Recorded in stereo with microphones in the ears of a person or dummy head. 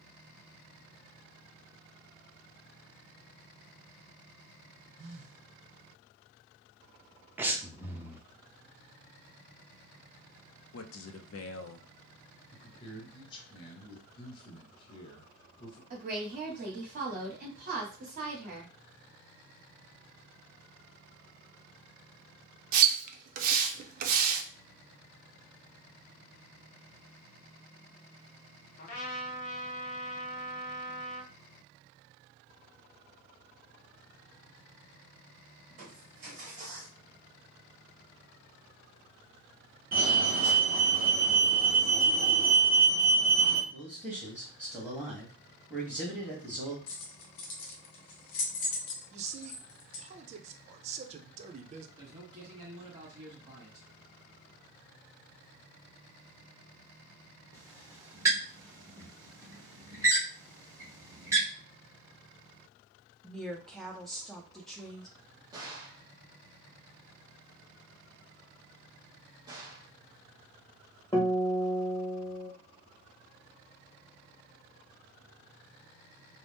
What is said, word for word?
What does it avail? Prepared each man with infinite care. With a gray-haired lady followed and paused beside her. Fishes, still alive, were exhibited at the Zool. You see, politics are such a dirty business. There's no getting anyone about here to buy it. Mere cattle stopped the train.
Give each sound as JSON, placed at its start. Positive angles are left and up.
{"t": 5.0, "sound": "a phone buzzing", "side_deg": -40, "distance_m": 0.8}
{"t": 7.4, "sound": "breathing", "side_deg": -10, "distance_m": 0.5}
{"t": 10.7, "sound": "a man speaking", "side_deg": 70, "distance_m": 0.5}
{"t": 12.5, "sound": "a man speaking", "side_deg": 30, "distance_m": 1.1}
{"t": 15.9, "sound": "a woman speaking", "side_deg": -45, "distance_m": 1.3}
{"t": 22.7, "sound": "a splash", "side_deg": -50, "distance_m": 0.5}
{"t": 28.8, "sound": "a trumpet", "side_deg": 45, "distance_m": 0.6}
{"t": 35.7, "sound": "crushing", "side_deg": -45, "distance_m": 1.2}
{"t": 39.9, "sound": "a fire alarm", "side_deg": -40, "distance_m": 1.2}
{"t": 43.7, "sound": "a man speaking", "side_deg": -5, "distance_m": 1.1}
{"t": 46.9, "sound": "keys jangling", "side_deg": 60, "distance_m": 0.8}
{"t": 49.1, "sound": "a man speaking", "side_deg": -35, "distance_m": 0.6}
{"t": 52.0, "sound": "a man speaking", "side_deg": -20, "distance_m": 1.5}
{"t": 57.5, "sound": "a squeak", "side_deg": -15, "distance_m": 0.9}
{"t": 63.2, "sound": "a woman speaking", "side_deg": 5, "distance_m": 0.5}
{"t": 65.5, "sound": "a gunshot", "side_deg": -25, "distance_m": 0.7}
{"t": 71.1, "sound": "a guitar", "side_deg": 20, "distance_m": 1.1}